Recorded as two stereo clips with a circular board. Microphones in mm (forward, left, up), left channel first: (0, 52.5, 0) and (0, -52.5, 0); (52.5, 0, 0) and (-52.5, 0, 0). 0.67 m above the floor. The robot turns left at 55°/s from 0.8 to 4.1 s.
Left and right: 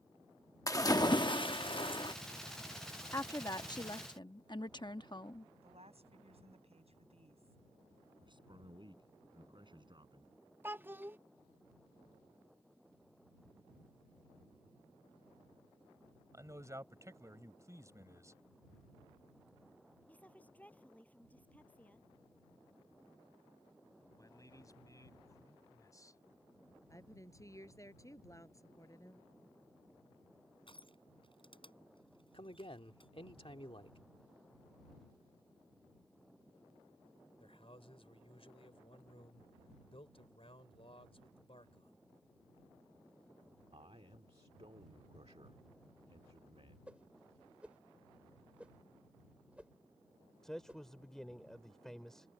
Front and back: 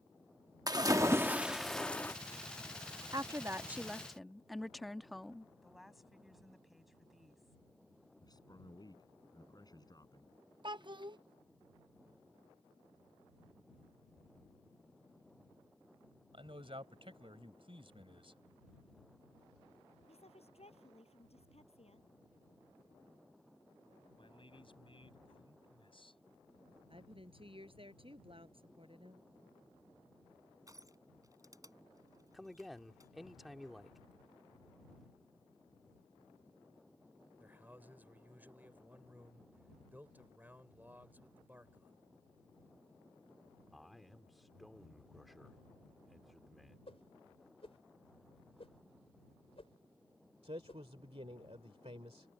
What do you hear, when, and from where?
0.7 s a splash: 140° left; by 2.1 s 65° left
3.1 s a woman speaking: 145° left; by 5.5 s 90° left
5.6 s a woman speaking: 90° right
8.2 s a man speaking: 50° right
10.6 s a child speaking: 155° right
16.3 s a man speaking: 150° right
20.1 s a woman speaking: 15° left
24.2 s a man speaking: 35° left
26.9 s a woman speaking: 150° left
30.7 s crushing: 125° left
32.3 s a man speaking: 90° left
37.4 s a man speaking: 110° left
43.7 s a man speaking: 90° right
46.9 s a whoosh: 10° right
50.4 s a man speaking: 175° left